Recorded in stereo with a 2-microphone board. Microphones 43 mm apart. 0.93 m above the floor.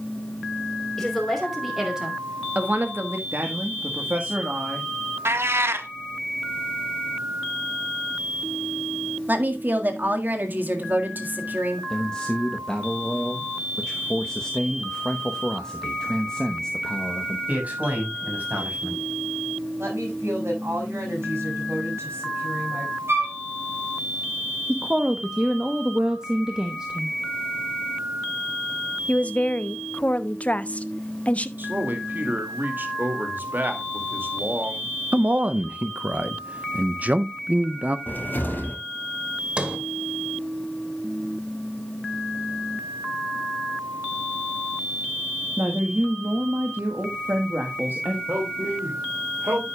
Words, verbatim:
It is a letter to the editor of one of the lit... Stanley, the professor and I... Let me feel that all your energies are devoted to securing... There ensued a battle royal, which for sustained and frightful ferocity transcends the power of a... He exclaimed in astonishment. Let me feel that all your energies are devoted to securing my... He quarreled with you and all the world seemed against him. He was very poorly dressed, and she... Slowly, Peter reached over his back with his long... Come on, he cried, and jumping down... Neither you nor my dear old friend Raffles and... Help me! Help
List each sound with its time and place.
1.0 s a woman speaking: centre (ahead or behind), 3.5 m; by 3.2 s 65° right (ahead or behind), 1.4 m
3.3 s a man speaking: 50° right (ahead or behind), 1.6 m
5.2 s a cat meowing: 80° right, 0.9 m
9.3 s a woman speaking: 45° right (ahead or behind), 1.8 m
11.9 s a man speaking: 20° left (ahead or behind), 1.0 m
17.5 s a man speaking: 35° right (ahead or behind), 6 m
19.8 s a woman speaking: 85° right, 6.5 m
23.1 s a flute: 75° right (ahead or behind), 6 m
24.7 s a woman speaking: 15° right (ahead or behind), 1.1 m
29.1 s a woman speaking: 35° left (ahead or behind), 0.8 m
31.6 s a man speaking: 50° right (ahead or behind), 2 m
35.1 s a man speaking: 35° right (ahead or behind), 0.6 m
38.1 s a cupboard door: 50° left (ahead or behind), 1.8 m
39.6 s a sliding door: 25° right (ahead or behind), 1.5 m
45.6 s a woman speaking: 55° right (ahead or behind), 1.5 m
48.3 s a man speaking: 75° right (ahead or behind), 3.5 m